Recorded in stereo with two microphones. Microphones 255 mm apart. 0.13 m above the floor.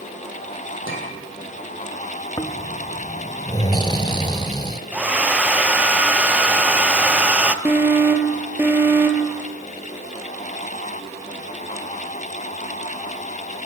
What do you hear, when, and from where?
0.9 s a clink: 50° right (ahead or behind), 4 m
2.4 s snoring: 15° left (ahead or behind), 1.0 m
4.9 s a hair dryer: 5° right (ahead or behind), 0.7 m
7.7 s an alarm: 10° right (ahead or behind), 2.5 m